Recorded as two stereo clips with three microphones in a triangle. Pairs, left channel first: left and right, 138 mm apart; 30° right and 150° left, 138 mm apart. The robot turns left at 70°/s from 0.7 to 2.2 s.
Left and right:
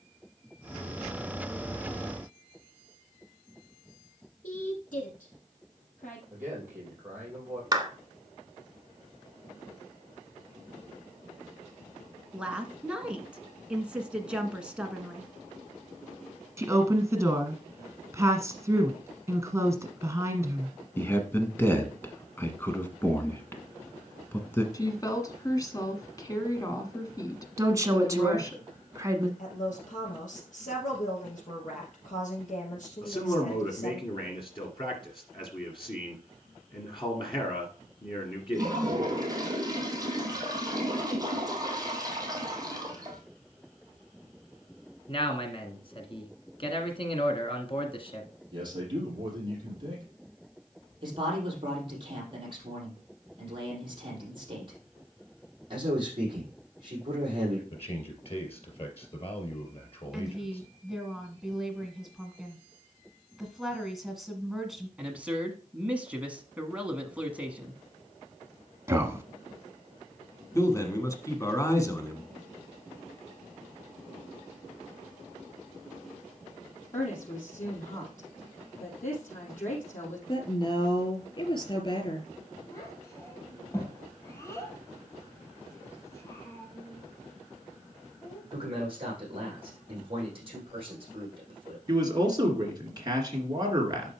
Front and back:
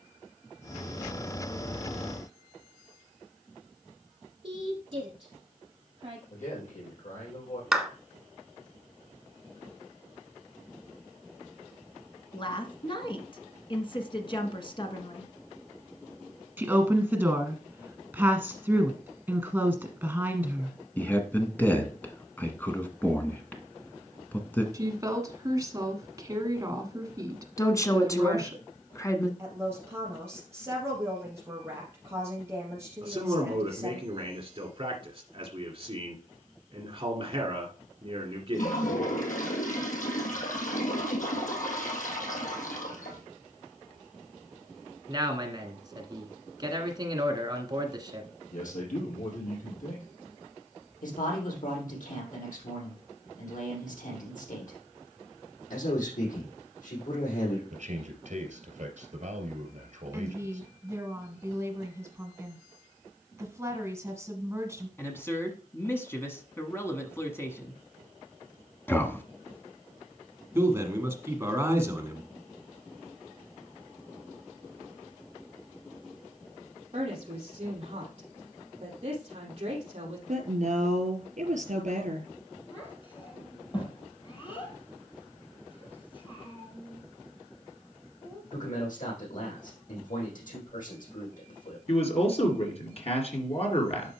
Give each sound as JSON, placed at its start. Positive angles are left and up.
{"t": 4.4, "sound": "a woman speaking", "azimuth_deg": 100, "distance_m": 4.0}
{"t": 6.3, "sound": "a man speaking", "azimuth_deg": -15, "distance_m": 5.0}
{"t": 7.7, "sound": "a clap", "azimuth_deg": -125, "distance_m": 1.1}
{"t": 12.3, "sound": "a woman speaking", "azimuth_deg": -10, "distance_m": 1.3}
{"t": 16.6, "sound": "a woman speaking", "azimuth_deg": -145, "distance_m": 1.3}
{"t": 21.0, "sound": "a man speaking", "azimuth_deg": 30, "distance_m": 1.2}
{"t": 24.7, "sound": "a woman speaking", "azimuth_deg": 115, "distance_m": 1.4}
{"t": 27.6, "sound": "a woman speaking", "azimuth_deg": -60, "distance_m": 1.1}
{"t": 29.4, "sound": "a woman speaking", "azimuth_deg": 80, "distance_m": 3.0}
{"t": 33.0, "sound": "a man speaking", "azimuth_deg": 120, "distance_m": 2.0}
{"t": 38.5, "sound": "a toilet flushing", "azimuth_deg": -25, "distance_m": 1.7}
{"t": 45.1, "sound": "a man speaking", "azimuth_deg": 110, "distance_m": 1.5}
{"t": 48.5, "sound": "a man speaking", "azimuth_deg": -35, "distance_m": 4.5}
{"t": 51.0, "sound": "a man speaking", "azimuth_deg": -40, "distance_m": 5.5}
{"t": 55.7, "sound": "a man speaking", "azimuth_deg": -40, "distance_m": 5.5}
{"t": 57.7, "sound": "a man speaking", "azimuth_deg": 130, "distance_m": 3.0}
{"t": 60.1, "sound": "a woman speaking", "azimuth_deg": -175, "distance_m": 1.7}
{"t": 65.0, "sound": "a man speaking", "azimuth_deg": -30, "distance_m": 1.2}
{"t": 68.9, "sound": "a man speaking", "azimuth_deg": -65, "distance_m": 1.0}
{"t": 70.5, "sound": "a man speaking", "azimuth_deg": 110, "distance_m": 1.4}
{"t": 76.9, "sound": "a woman speaking", "azimuth_deg": 110, "distance_m": 4.5}
{"t": 80.3, "sound": "a woman speaking", "azimuth_deg": 135, "distance_m": 4.0}
{"t": 82.7, "sound": "a child speaking", "azimuth_deg": 20, "distance_m": 3.5}
{"t": 88.5, "sound": "a man speaking", "azimuth_deg": -40, "distance_m": 6.0}
{"t": 91.9, "sound": "a man speaking", "azimuth_deg": -40, "distance_m": 2.5}